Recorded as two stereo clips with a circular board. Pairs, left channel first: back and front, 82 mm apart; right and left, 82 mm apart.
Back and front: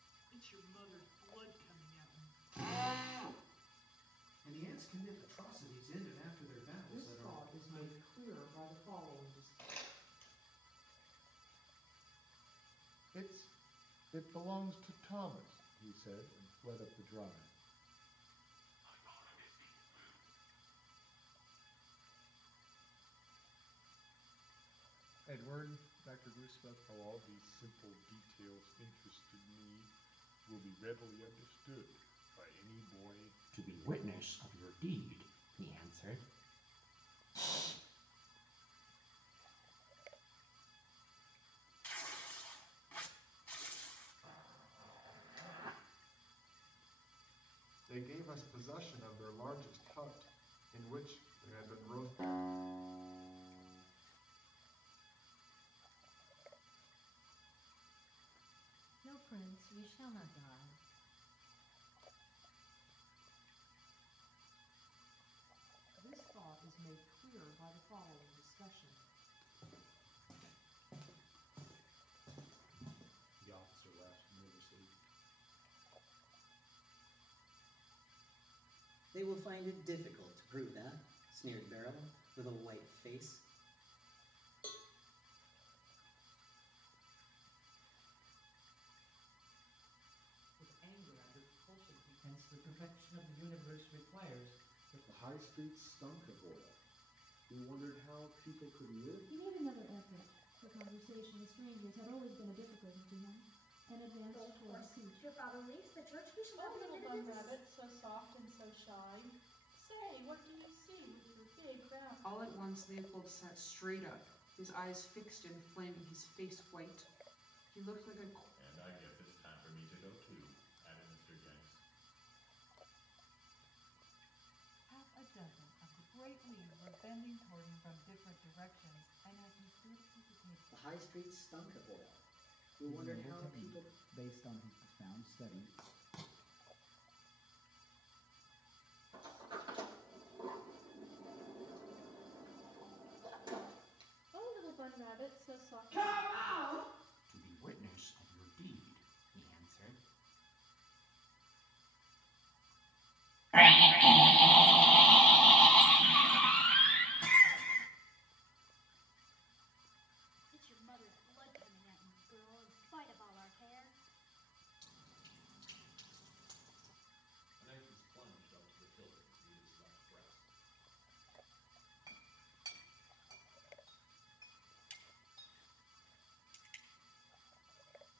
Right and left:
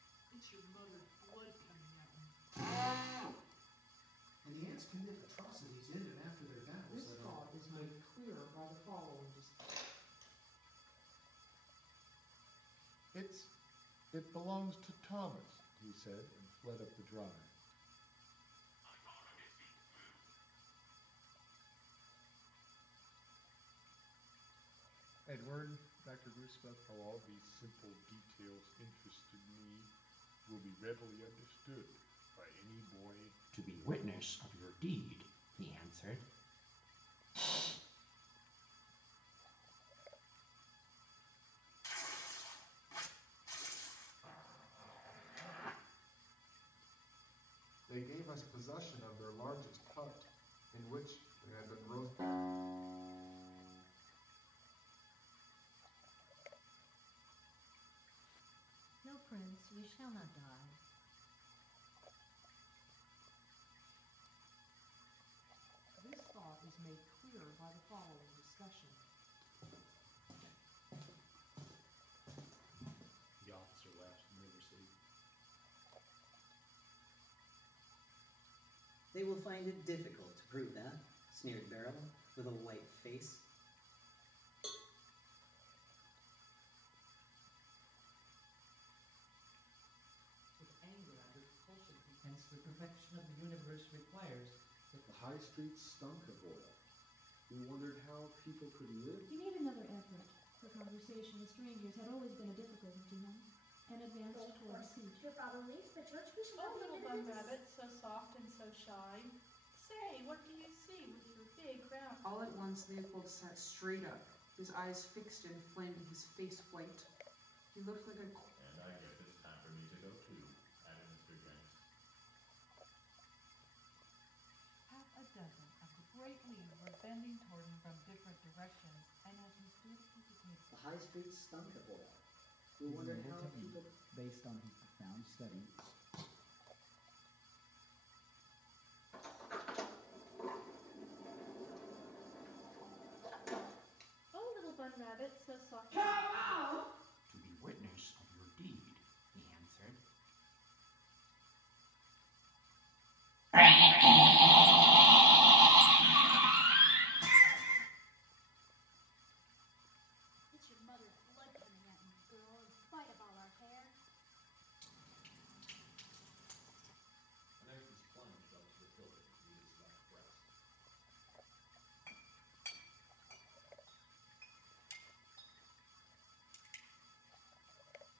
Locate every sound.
0.3 s a woman speaking: 95° right, 3 m
2.5 s a drill: 70° left, 2 m
4.4 s a man speaking: 105° left, 6.5 m
6.8 s a woman speaking: 70° left, 5.5 m
9.6 s crumpling: 110° left, 5 m
13.1 s a man speaking: 20° left, 1.1 m
18.8 s whispering: 25° right, 1.4 m
25.3 s a man speaking: 125° right, 0.9 m
26.9 s a man speaking: 50° left, 1.0 m
33.5 s a woman speaking: 10° right, 1.1 m
37.4 s breathing: 160° right, 1.5 m
41.8 s tearing paper: 115° right, 1.4 m
44.2 s a zipper: 10° left, 3 m
47.9 s a man speaking: 70° right, 3 m
52.2 s a guitar: 60° left, 6 m
59.0 s a woman speaking: 145° right, 1.1 m
66.0 s a woman speaking: 35° left, 1.8 m
69.4 s footsteps: 110° left, 3 m; by 73.1 s 20° left, 2.5 m
73.4 s a man speaking: 10° left, 3 m
79.1 s a man speaking: 40° right, 3 m
84.6 s a cowbell: 150° left, 1.0 m
90.6 s a man speaking: 55° left, 5 m
92.2 s a man speaking: 60° left, 4.5 m
95.1 s a man speaking: 45° left, 3.5 m
99.3 s a woman speaking: 5° left, 1.9 m
104.3 s a woman speaking: 125° left, 3.5 m
106.6 s a woman speaking: straight ahead, 6 m
112.2 s a woman speaking: 110° left, 2.5 m
118.6 s a man speaking: 105° left, 5.5 m
124.9 s a woman speaking: 140° right, 1.7 m
130.7 s a man speaking: 90° left, 3.5 m
132.9 s a man speaking: 125° left, 1.1 m
135.8 s writing: 90° left, 1.4 m
139.1 s a sliding door: straight ahead, 2.5 m
144.3 s a woman speaking: 15° right, 4 m
145.9 s a shout: 75° left, 6.5 m
147.3 s a woman speaking: 140° left, 1.8 m
153.5 s a scream: 110° left, 1.7 m
160.5 s a woman speaking: 110° right, 1.6 m
164.8 s dripping: 10° right, 5 m
167.6 s a man speaking: 75° left, 6 m
172.1 s a clink: 30° right, 4 m
174.9 s a crack: 115° right, 2 m